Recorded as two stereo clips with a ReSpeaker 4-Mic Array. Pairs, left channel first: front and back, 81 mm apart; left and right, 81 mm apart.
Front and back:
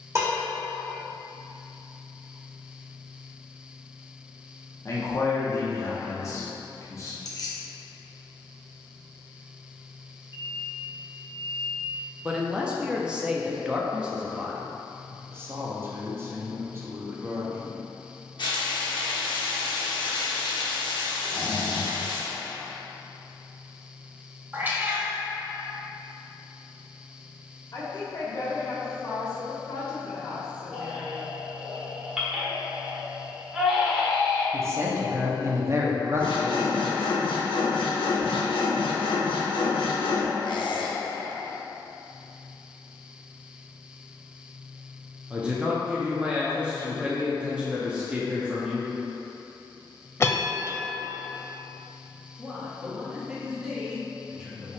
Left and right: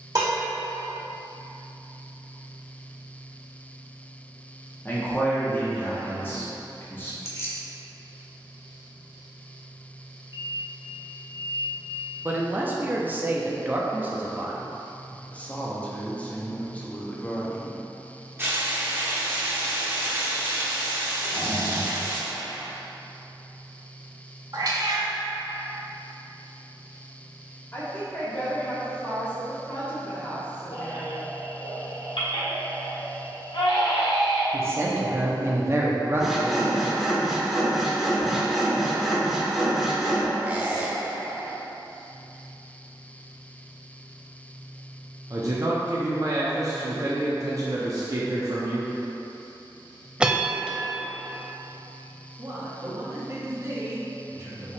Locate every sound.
0.1 s dishes clattering: 130° right, 1.5 m
4.8 s a man speaking: 35° left, 1.0 m
7.2 s keys jangling: 35° left, 0.7 m
10.3 s an explosion: 135° right, 1.0 m
12.2 s a man speaking: 120° right, 0.5 m
15.3 s a man speaking: 150° left, 0.7 m
18.4 s frying: 25° right, 0.8 m
21.2 s snoring: 45° right, 2.0 m
24.5 s a cat meowing: 115° right, 0.7 m
27.7 s a woman speaking: 35° left, 1.3 m
30.7 s a baby crying: 100° left, 1.1 m
34.5 s a man speaking: 140° right, 0.7 m
36.2 s sawing: 5° right, 0.7 m
40.4 s a squeak: 20° right, 0.6 m
45.3 s a man speaking: 110° right, 0.6 m
50.2 s a bell: 20° right, 0.5 m
52.4 s a man speaking: 105° right, 1.3 m